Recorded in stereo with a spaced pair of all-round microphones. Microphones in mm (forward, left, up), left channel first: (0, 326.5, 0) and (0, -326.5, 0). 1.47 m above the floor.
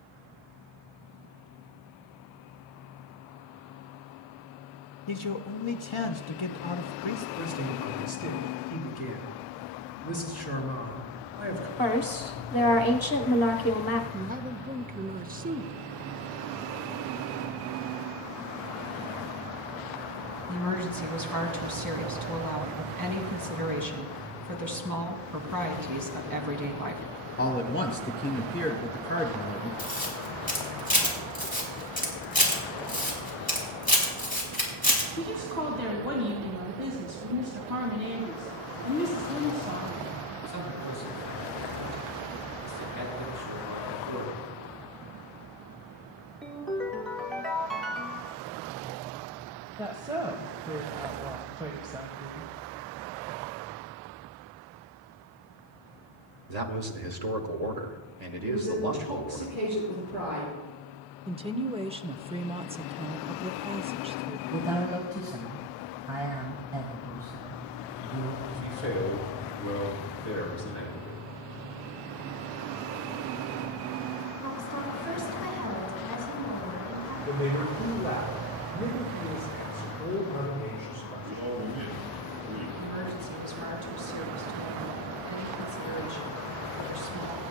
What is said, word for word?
It's your only chance to get out of prison. Resting on his stick, he began. Missus Sharman, I have... First, there are ancient monarchical maps. I will hold your seat. The emergency was far too serious to allow of any consideration for the small proprieties of everyday life. All at once, the king appeared with the cardinal. We just called there one evening on business with Mister Harmon Andrews and Missus Ingersoll. That's so, quoth Outlaw, quite excitedly. That was the historical order, and it is the logical order. Occasion for the pride. Continuation of Fremont's account of the passage through. Without baptism, I am evidence. If you fail, well, there is an end. I'll start first by Helen, as you know. When they were too loud, Nicodemus answered all Mother Nature's questions. The emergency was far too serious to allow any consideration for small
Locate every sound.
5.1 s a man speaking: 45° left (ahead or behind), 0.7 m
7.4 s a man speaking: 35° left (ahead or behind), 3.5 m
11.8 s a woman speaking: 15° left (ahead or behind), 0.8 m
14.1 s a man speaking: 15° right (ahead or behind), 0.5 m
20.5 s a woman speaking: 30° right (ahead or behind), 2 m
27.4 s a man speaking: 15° left (ahead or behind), 0.9 m
29.8 s a camera shutter: 15° left (ahead or behind), 4 m
35.2 s a woman speaking: 80° right, 2 m
40.5 s a man speaking: 35° right (ahead or behind), 6.5 m
46.4 s a ringtone: centre (ahead or behind), 1.1 m
49.8 s a woman speaking: 5° right (ahead or behind), 1.3 m
56.5 s a man speaking: 75° right (ahead or behind), 1.6 m
58.4 s a woman speaking: 75° right (ahead or behind), 6 m
61.3 s a woman speaking: 10° right (ahead or behind), 0.7 m
64.5 s a man speaking: 5° right (ahead or behind), 1.5 m
68.5 s a man speaking: 80° right, 5 m
74.4 s a woman speaking: 30° left (ahead or behind), 5.5 m
77.2 s a man speaking: 15° left (ahead or behind), 5 m
81.2 s a man speaking: 25° right (ahead or behind), 6 m
82.8 s a woman speaking: 80° right, 4 m